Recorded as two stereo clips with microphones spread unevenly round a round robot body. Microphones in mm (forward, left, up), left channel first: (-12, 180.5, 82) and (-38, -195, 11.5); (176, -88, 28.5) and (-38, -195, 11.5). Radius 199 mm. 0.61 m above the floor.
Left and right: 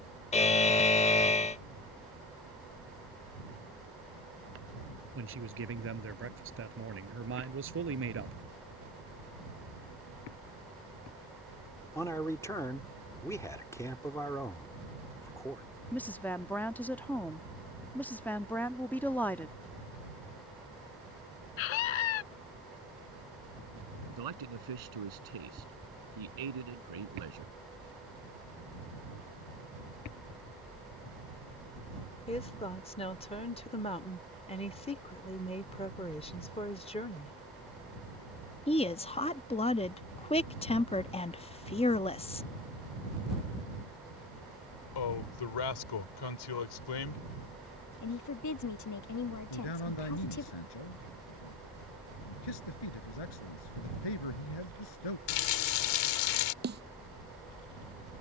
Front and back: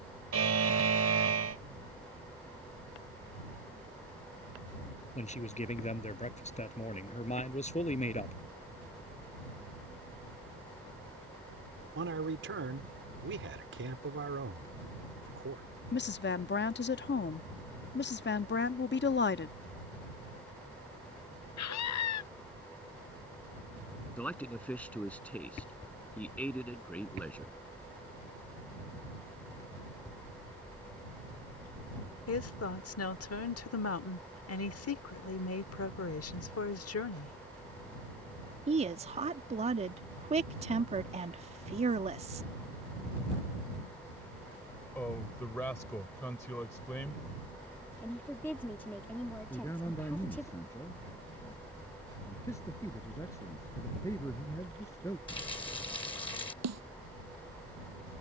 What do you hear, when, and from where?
0.3 s a buzzer: 155° left
5.2 s a man speaking: 35° right
11.9 s a man speaking: 175° left
15.9 s a woman speaking: 10° right
21.6 s a scream: 65° left
24.2 s a man speaking: 60° right
32.3 s a woman speaking: 5° left
38.7 s a woman speaking: 165° left
45.0 s a man speaking: 110° left
48.0 s a woman speaking: 115° left
49.5 s a man speaking: 110° left
55.3 s a running tap: 105° left
56.6 s a snare drum: 160° right